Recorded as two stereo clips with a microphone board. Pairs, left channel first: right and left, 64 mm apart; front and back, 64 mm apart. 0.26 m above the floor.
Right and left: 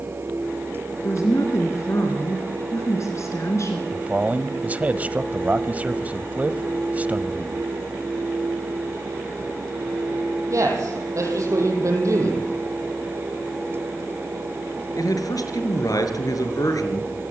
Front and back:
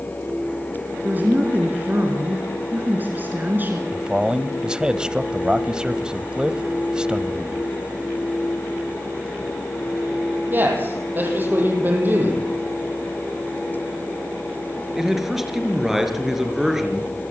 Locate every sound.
1.0 s a woman speaking: 125° right, 3.5 m
3.9 s a man speaking: 125° left, 1.3 m
10.5 s a man speaking: 125° left, 8 m
15.0 s a man speaking: 95° right, 4 m